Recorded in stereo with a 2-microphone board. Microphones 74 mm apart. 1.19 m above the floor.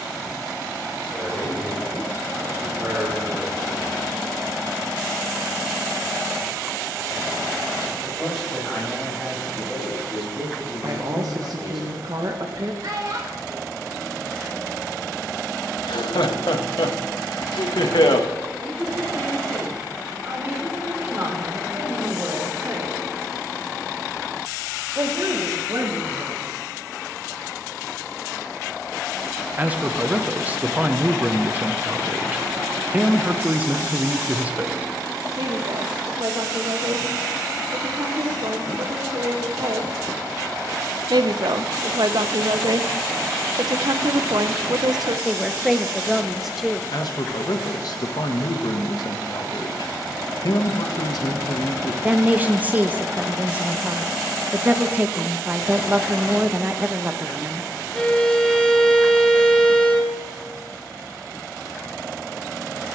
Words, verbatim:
I'm also sitting in the car up here. Yeah. As for Pirithous, the fine you bring me sent outrage, him Hercules meant to leave to his fate. Maybe so, replied Doctor Roger. But to come to the point, what does took they were afraid of the Romans too? As for Pirithous, the fine you bring me sent outrage, him Hercules meant to leave to... Damnation seize the crown prince on high. The devil take me if I don't love her more than I ever loved a woman.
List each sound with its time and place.
1.1 s a man speaking: 10° right (ahead or behind), 7 m
8.0 s a man speaking: 5° right (ahead or behind), 6.5 m
10.8 s a woman speaking: 55° right (ahead or behind), 1.2 m
12.8 s a child speaking: 55° right (ahead or behind), 2.5 m
15.8 s laughter: 80° left, 1.3 m
18.6 s a woman speaking: 15° left (ahead or behind), 7 m
20.2 s a woman speaking: 30° right (ahead or behind), 3.5 m
24.9 s a woman speaking: 50° right (ahead or behind), 2.5 m
29.6 s a man speaking: 20° right (ahead or behind), 0.8 m
35.4 s a woman speaking: 70° right (ahead or behind), 1.8 m
41.1 s a woman speaking: 65° right (ahead or behind), 0.6 m
45.2 s a woman speaking: centre (ahead or behind), 0.6 m
46.9 s a man speaking: 65° left (ahead or behind), 1.3 m
52.0 s a woman speaking: 20° right (ahead or behind), 0.7 m
57.9 s a violin: 15° left (ahead or behind), 1.3 m